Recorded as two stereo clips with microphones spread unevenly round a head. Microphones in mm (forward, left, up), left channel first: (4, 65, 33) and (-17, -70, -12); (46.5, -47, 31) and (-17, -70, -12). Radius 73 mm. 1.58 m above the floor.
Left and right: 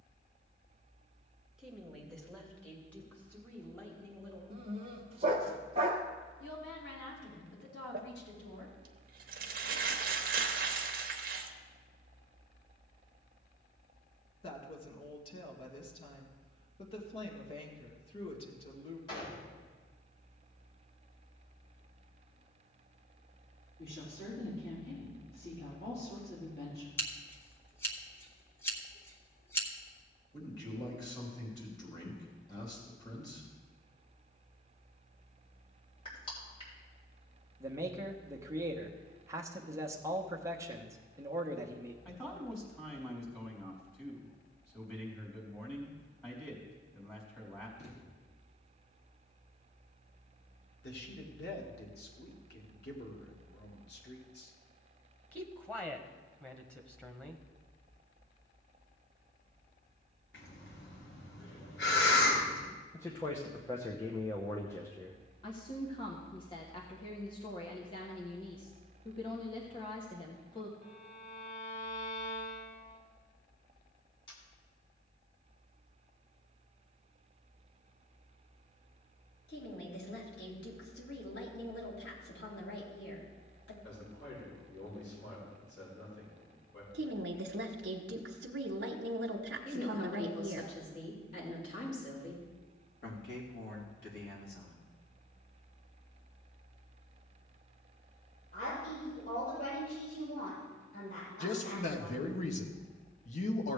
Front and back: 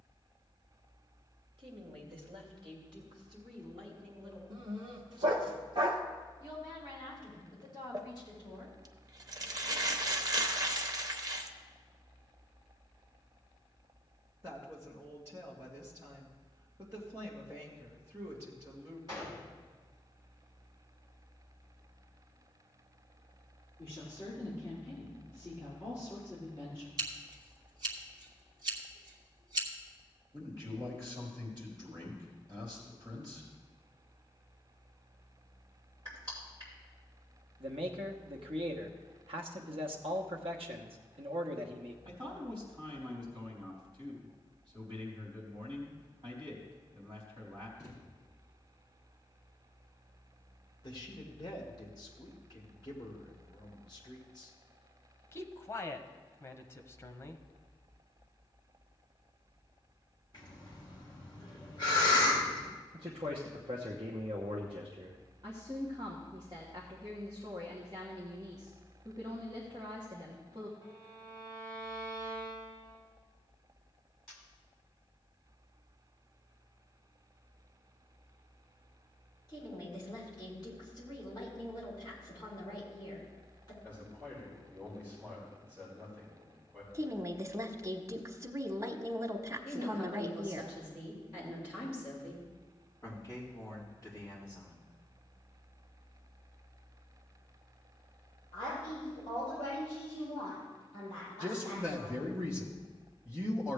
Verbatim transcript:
Teemingly, this left gave Duke three lightning little mm-hmm. The old man ran after him, but the dog reached a door. That was an old tale by this time, but the flame of anger threw it into loop. We shall serve in a campaign, seek out all sorts of adventure. Wouldn't you like something to drink? Asked the prince. The maker, the creator, has to possess all perfections in order that he may... I thought it was time I was going off too. So bidding her good morning, I did, and left her laughing. The sheeted bed did squeak and gibber in the Roman streets. Keep quiet, commanded Tip sternly. Once or twice the professor gave me a warning gesture. I soon come, he said, after hearing the story and examining Eunice, who could only lift her eyes to him, full of... Teemingly, this left gave Duke three lightning little pats upon the right ear. The... As a fighter, he only smiled and said nothing when he wept. Teemingly, this left gave Duke three lightning little pats upon the right ear. Such as thee, at no time, Sylvie. From Cape Horn to the Amazon. I'll give you all the bread and cheese you want, and that... Just for that very reason, you are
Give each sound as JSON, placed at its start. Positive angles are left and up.
{"t": 1.6, "sound": "a woman speaking", "azimuth_deg": 170, "distance_m": 1.6}
{"t": 4.5, "sound": "a dog barking", "azimuth_deg": -150, "distance_m": 1.1}
{"t": 6.4, "sound": "a woman speaking", "azimuth_deg": 75, "distance_m": 3.5}
{"t": 7.9, "sound": "crumpling", "azimuth_deg": -110, "distance_m": 1.0}
{"t": 14.4, "sound": "a woman speaking", "azimuth_deg": 130, "distance_m": 1.8}
{"t": 19.1, "sound": "a gunshot", "azimuth_deg": 135, "distance_m": 4.0}
{"t": 23.8, "sound": "a woman speaking", "azimuth_deg": 95, "distance_m": 4.5}
{"t": 27.0, "sound": "scissors", "azimuth_deg": 155, "distance_m": 1.2}
{"t": 30.3, "sound": "a man speaking", "azimuth_deg": 145, "distance_m": 4.0}
{"t": 36.0, "sound": "crushing", "azimuth_deg": 135, "distance_m": 4.0}
{"t": 37.6, "sound": "a man speaking", "azimuth_deg": -175, "distance_m": 1.0}
{"t": 42.0, "sound": "a man speaking", "azimuth_deg": 150, "distance_m": 3.5}
{"t": 47.8, "sound": "a thud", "azimuth_deg": 85, "distance_m": 3.5}
{"t": 50.8, "sound": "a man speaking", "azimuth_deg": 70, "distance_m": 2.0}
{"t": 55.3, "sound": "a man speaking", "azimuth_deg": 10, "distance_m": 0.8}
{"t": 60.3, "sound": "breathing", "azimuth_deg": 75, "distance_m": 3.0}
{"t": 62.9, "sound": "a man speaking", "azimuth_deg": 140, "distance_m": 0.9}
{"t": 65.4, "sound": "a woman speaking", "azimuth_deg": 130, "distance_m": 1.1}
{"t": 70.8, "sound": "a violin", "azimuth_deg": 65, "distance_m": 4.5}
{"t": 74.3, "sound": "a camera shutter", "azimuth_deg": 75, "distance_m": 2.0}
{"t": 79.5, "sound": "a woman speaking", "azimuth_deg": 80, "distance_m": 3.5}
{"t": 83.8, "sound": "a man speaking", "azimuth_deg": 125, "distance_m": 6.0}
{"t": 86.9, "sound": "a woman speaking", "azimuth_deg": -100, "distance_m": 1.0}
{"t": 89.7, "sound": "a woman speaking", "azimuth_deg": 115, "distance_m": 4.5}
{"t": 93.0, "sound": "a man speaking", "azimuth_deg": 90, "distance_m": 3.5}
{"t": 98.5, "sound": "a woman speaking", "azimuth_deg": 45, "distance_m": 5.5}
{"t": 101.4, "sound": "a man speaking", "azimuth_deg": 120, "distance_m": 1.2}